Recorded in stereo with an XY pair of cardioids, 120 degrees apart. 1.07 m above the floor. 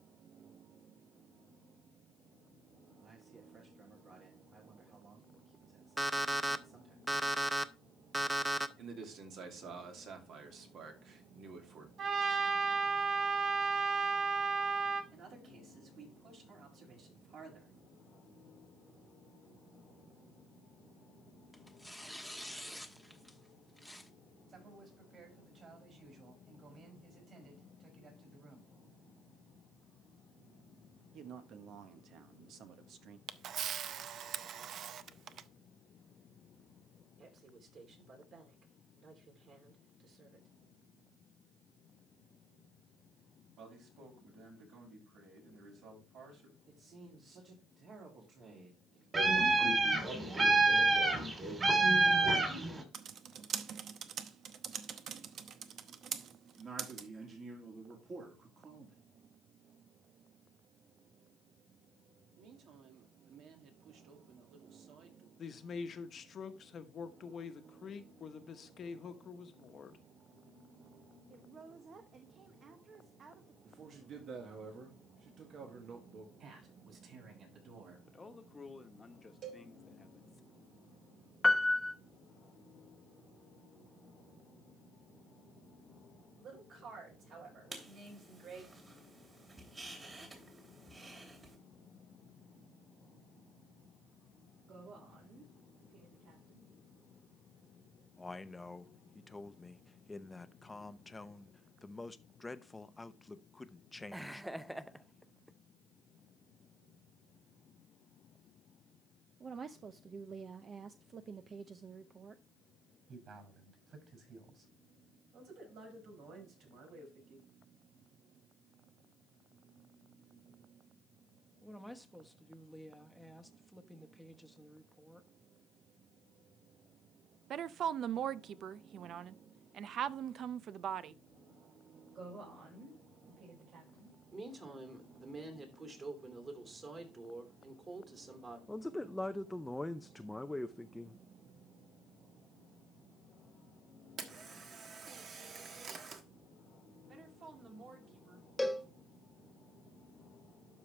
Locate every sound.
3.0 s a man speaking: 50° right, 1.6 m
6.0 s an alarm clock: 5° right, 0.6 m
8.8 s a man speaking: 60° right, 2.5 m
12.0 s a trumpet: 60° right, 2 m
15.1 s a man speaking: 55° right, 7 m
21.5 s tearing paper: 5° right, 1.0 m
24.5 s a man speaking: 45° right, 6 m
31.1 s a man speaking: 70° right, 1.3 m
33.3 s a camera shutter: 60° right, 0.5 m
37.2 s a woman speaking: 55° right, 3.5 m
43.6 s a man speaking: 70° right, 7 m
46.7 s a man speaking: 55° right, 3 m
49.1 s a scream: 25° right, 3 m
52.9 s typing on a keyboard: 55° right, 0.8 m
56.6 s a man speaking: 40° right, 2.5 m
62.4 s a woman speaking: 65° right, 2 m
65.4 s a man speaking: 45° left, 1.1 m
71.3 s a woman speaking: 40° right, 1.1 m
73.6 s a man speaking: 55° right, 1.8 m
76.4 s a man speaking: 55° right, 6 m
78.1 s a man speaking: 20° left, 1.2 m
79.4 s a cowbell: 55° right, 2.5 m
81.4 s a piano: 5° left, 0.8 m
86.4 s a woman speaking: 65° right, 6 m
87.7 s writing: 25° right, 3 m
94.7 s a woman speaking: 65° right, 4 m
98.2 s a man speaking: 15° left, 0.8 m
104.1 s laughter: 5° right, 0.6 m
109.4 s a woman speaking: 40° right, 0.6 m
113.1 s a man speaking: 45° right, 7 m
115.3 s a man speaking: 70° right, 4.5 m
121.6 s a woman speaking: straight ahead, 1.2 m
127.5 s a woman speaking: 55° right, 0.5 m
132.2 s a woman speaking: 55° right, 4.5 m
134.3 s a woman speaking: 30° right, 3 m
138.7 s a man speaking: 5° left, 0.5 m
144.2 s a camera shutter: 45° right, 1.4 m
147.1 s a woman speaking: 45° right, 2.5 m
148.6 s a cowbell: 5° left, 0.8 m